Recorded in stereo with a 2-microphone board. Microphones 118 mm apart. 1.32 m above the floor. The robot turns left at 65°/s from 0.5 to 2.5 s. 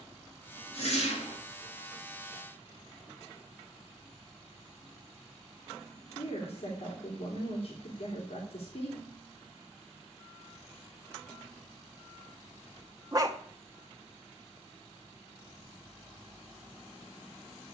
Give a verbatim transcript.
Here, said that good woman when she could get her breath to speak.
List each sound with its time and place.
0.7 s a whoosh: 125° left, 4 m; by 1.4 s 80° left, 4 m
6.2 s a woman speaking: 60° left (ahead or behind), 3.5 m
13.1 s a dog barking: 30° right (ahead or behind), 0.9 m